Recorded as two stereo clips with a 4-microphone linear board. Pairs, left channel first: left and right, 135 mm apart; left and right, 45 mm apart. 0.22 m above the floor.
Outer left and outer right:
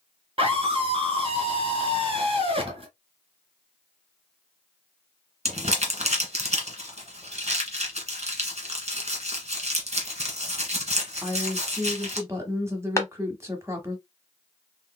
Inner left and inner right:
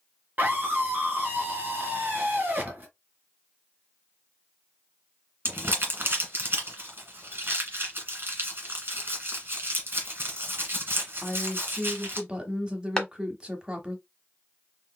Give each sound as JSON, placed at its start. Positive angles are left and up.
{"t": 0.4, "sound": "a scream", "side_deg": -40, "distance_m": 2.0}
{"t": 5.5, "sound": "crumpling", "side_deg": -50, "distance_m": 1.4}
{"t": 11.2, "sound": "a woman speaking", "side_deg": -20, "distance_m": 1.0}
{"t": 13.0, "sound": "a clap", "side_deg": 20, "distance_m": 1.0}